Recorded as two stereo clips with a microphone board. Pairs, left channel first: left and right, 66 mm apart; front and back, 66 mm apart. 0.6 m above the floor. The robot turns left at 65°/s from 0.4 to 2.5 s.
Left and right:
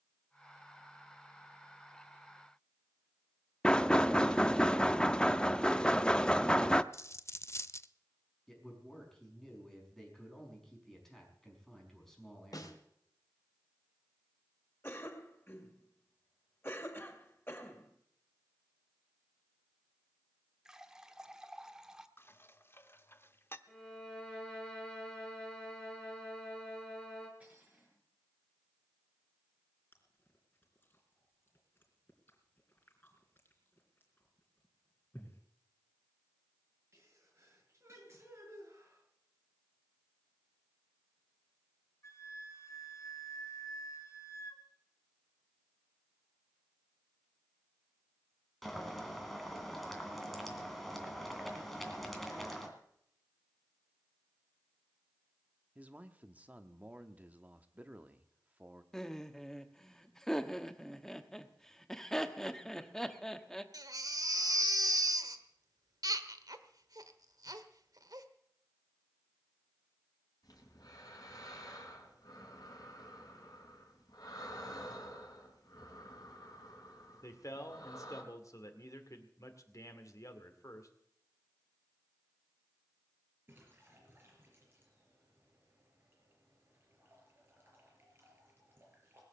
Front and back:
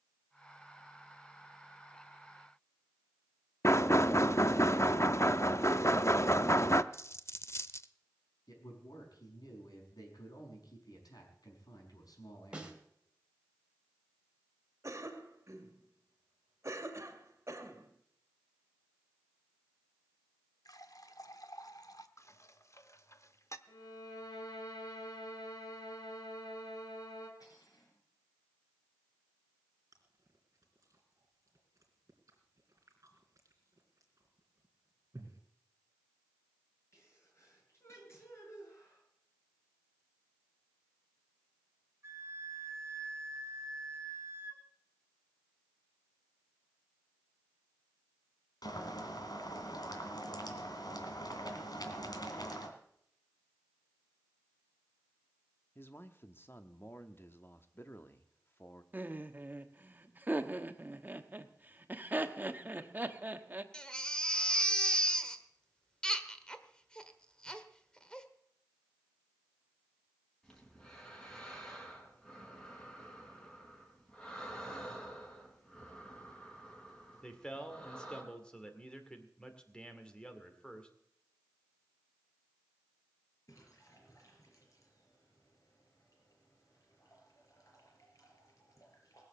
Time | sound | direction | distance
3.6 | knocking | 15° left | 0.5 m
6.9 | a dropped coin | 40° left | 0.5 m
8.5 | a man speaking | 5° left | 5.5 m
12.5 | a snare drum | 105° left | 2 m
14.8 | a cough | 140° left | 2.5 m
20.6 | a running tap | 10° right | 0.9 m
22.2 | dishes clattering | 35° left | 0.7 m
23.7 | a violin | 5° left | 5 m
27.4 | cutlery clinking | 25° right | 7 m
29.9 | chewing | 145° left | 3.5 m
36.9 | a sneeze | 45° right | 8 m
42.0 | a flute | 130° left | 2 m
48.6 | boiling | straight ahead | 2.5 m
55.8 | a man speaking | 35° right | 1.1 m
58.9 | laughter | 165° left | 1.1 m
63.7 | a baby crying | 75° right | 1.2 m
70.4 | breathing | 75° left | 4 m
77.2 | a man speaking | 75° left | 2 m
83.5 | a splash | 35° right | 4.5 m